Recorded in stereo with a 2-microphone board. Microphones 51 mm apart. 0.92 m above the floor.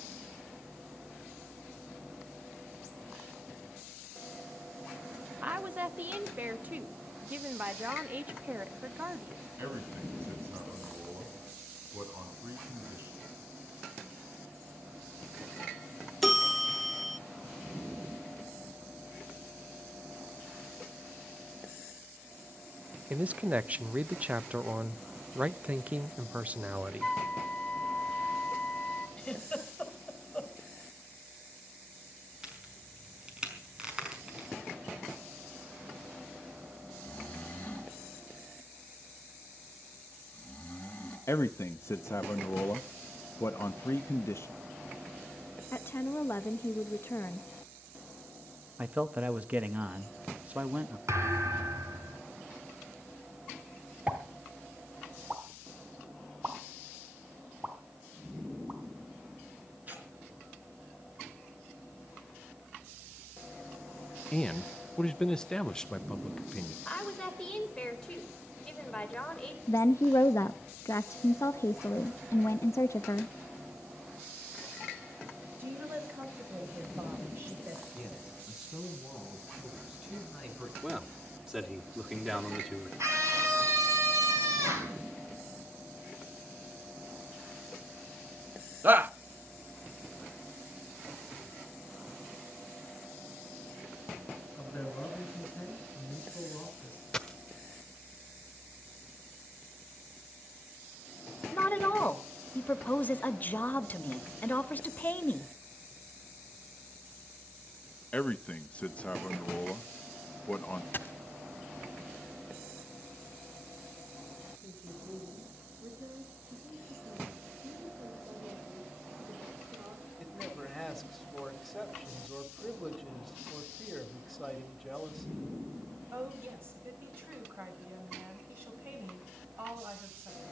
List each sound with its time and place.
5.4 s a woman speaking: 35° right (ahead or behind), 0.9 m
9.6 s a man speaking: 50° right (ahead or behind), 7 m
16.2 s a bell: 5° left (ahead or behind), 0.8 m
23.1 s a man speaking: 25° right (ahead or behind), 0.5 m
27.0 s a flute: 15° left (ahead or behind), 1.0 m
29.2 s a giggle: 10° left (ahead or behind), 2 m
32.4 s a crack: 15° right (ahead or behind), 5 m
36.9 s snoring: 20° left (ahead or behind), 4.5 m
41.3 s a man speaking: 65° left (ahead or behind), 0.7 m
45.7 s a woman speaking: 50° left (ahead or behind), 1.2 m
48.8 s a man speaking: 25° right (ahead or behind), 1.3 m
51.1 s a thud: 75° right (ahead or behind), 3 m
54.1 s a pop: 25° right (ahead or behind), 3 m
59.9 s tearing paper: 35° right (ahead or behind), 4 m
64.3 s a man speaking: 15° left (ahead or behind), 0.8 m
66.8 s a woman speaking: 15° left (ahead or behind), 3.5 m
69.7 s a woman speaking: 70° left (ahead or behind), 0.7 m
75.6 s a woman speaking: 50° right (ahead or behind), 6 m
77.9 s a man speaking: 10° right (ahead or behind), 9.5 m
80.8 s a man speaking: 10° right (ahead or behind), 2.5 m
83.0 s a scream: 80° right, 8.5 m
88.8 s a shout: 35° right (ahead or behind), 0.6 m
94.5 s a man speaking: 35° left (ahead or behind), 7 m
97.1 s a dropped coin: 15° left (ahead or behind), 1.2 m
101.5 s a woman speaking: 35° left (ahead or behind), 1.4 m
108.1 s a man speaking: 25° left (ahead or behind), 1.0 m
110.9 s a dropped coin: 35° left (ahead or behind), 1.3 m
114.6 s a woman speaking: 65° right (ahead or behind), 3.5 m
120.2 s a man speaking: 5° right (ahead or behind), 3 m
126.1 s a woman speaking: 50° right (ahead or behind), 6 m